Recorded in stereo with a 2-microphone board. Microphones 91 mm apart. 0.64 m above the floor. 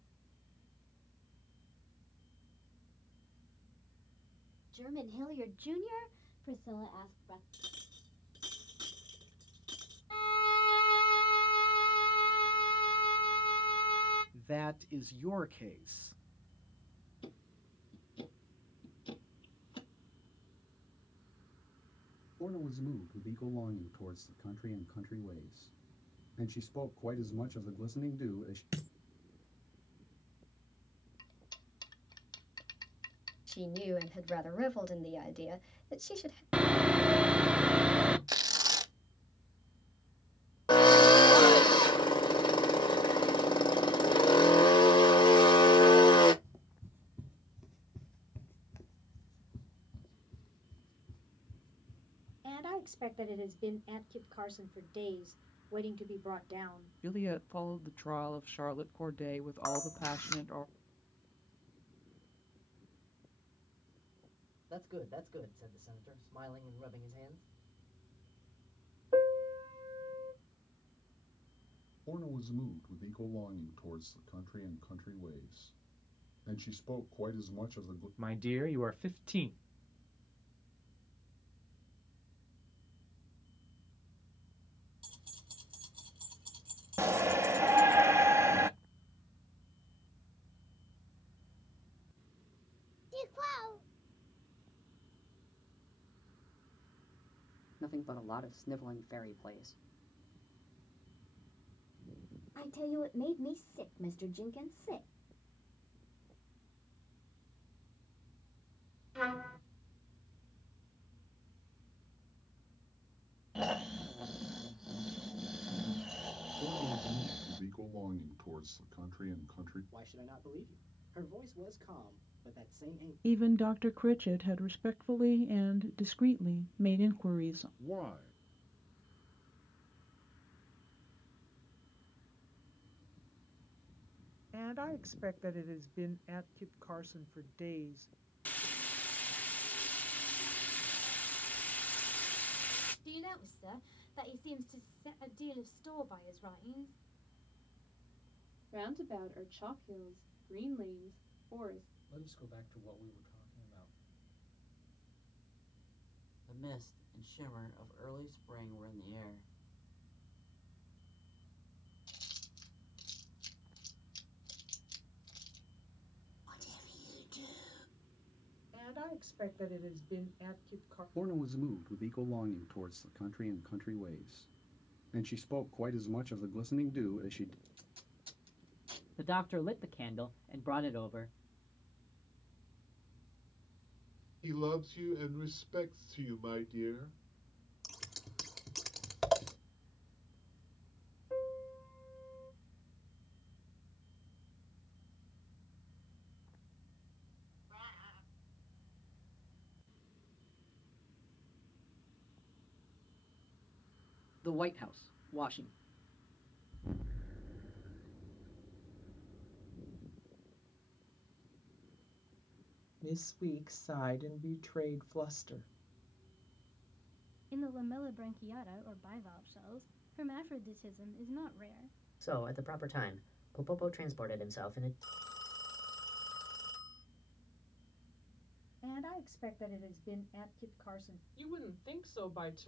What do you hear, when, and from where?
4.7 s a woman speaking: 50° right (ahead or behind), 2 m; by 7.4 s 65° left (ahead or behind), 2.5 m
7.5 s a clink: 55° right (ahead or behind), 4 m
10.1 s a violin: 70° left (ahead or behind), 2.5 m
14.3 s a man speaking: 15° right (ahead or behind), 0.7 m
17.2 s ticking: 80° left, 2.5 m
22.4 s a man speaking: 45° left (ahead or behind), 2 m
28.7 s a dropped coin: 35° right (ahead or behind), 1.2 m
31.2 s cutlery clinking: 50° left (ahead or behind), 0.5 m
33.5 s a woman speaking: 5° left (ahead or behind), 1.2 m
36.5 s sawing: 10° right (ahead or behind), 0.5 m
38.3 s tearing paper: 45° right (ahead or behind), 0.6 m
40.7 s a drill: 65° left (ahead or behind), 3 m
46.4 s footsteps: 30° right (ahead or behind), 1.1 m; by 52.3 s 60° left (ahead or behind), 2 m
52.4 s a woman speaking: 70° right (ahead or behind), 1.5 m
57.0 s a woman speaking: 20° left (ahead or behind), 0.5 m
59.6 s a camera shutter: 35° left (ahead or behind), 1.1 m
64.7 s a man speaking: 60° right (ahead or behind), 3 m
69.1 s a piano: 60° right (ahead or behind), 1.0 m
72.1 s a man speaking: 65° left (ahead or behind), 2.5 m
78.2 s a man speaking: 15° right (ahead or behind), 0.7 m
85.0 s keys jangling: 70° right (ahead or behind), 2 m
87.0 s a shout: 30° right (ahead or behind), 0.6 m
93.1 s a child speaking: centre (ahead or behind), 0.8 m
97.8 s a man speaking: 45° left (ahead or behind), 1.0 m
102.5 s a woman speaking: 40° left (ahead or behind), 1.3 m
109.2 s a trumpet: 5° right (ahead or behind), 1.9 m
113.5 s snoring: 5° right (ahead or behind), 1.0 m
116.6 s a man speaking: 50° right (ahead or behind), 1.7 m
119.9 s a man speaking: 50° right (ahead or behind), 1.7 m
123.2 s a woman speaking: 20° right (ahead or behind), 0.5 m
127.8 s a man speaking: 5° right (ahead or behind), 0.8 m
134.5 s a woman speaking: 25° right (ahead or behind), 0.5 m
138.4 s frying: 20° left (ahead or behind), 0.8 m
143.1 s a woman speaking: 60° left (ahead or behind), 1.9 m
148.7 s a woman speaking: 55° right (ahead or behind), 2.0 m
152.1 s a man speaking: 70° left (ahead or behind), 3 m
156.5 s a man speaking: 55° left (ahead or behind), 2 m
162.1 s chewing: 55° left (ahead or behind), 2 m
166.5 s whispering: 65° left (ahead or behind), 2.5 m
168.7 s a woman speaking: 65° right (ahead or behind), 2.5 m
171.2 s a man speaking: 5° left (ahead or behind), 0.7 m
177.7 s tape being pulled: 80° right, 3.5 m
179.2 s a man speaking: 25° left (ahead or behind), 0.6 m
184.4 s a man speaking: 70° right (ahead or behind), 1.9 m
187.8 s scissors: centre (ahead or behind), 1.4 m
191.3 s a piano: 15° left (ahead or behind), 1.5 m
197.7 s a cat meowing: 85° right, 2.5 m
204.4 s a man speaking: 15° left (ahead or behind), 1.0 m
206.7 s an explosion: 10° right (ahead or behind), 0.8 m
213.0 s a woman speaking: 45° left (ahead or behind), 1.3 m
217.5 s a woman speaking: 20° right (ahead or behind), 0.9 m
222.2 s a man speaking: 35° left (ahead or behind), 1.8 m
225.0 s a phone ringing: 50° left (ahead or behind), 1.9 m
228.8 s a woman speaking: 50° left (ahead or behind), 1.3 m
231.4 s a woman speaking: 70° left (ahead or behind), 3 m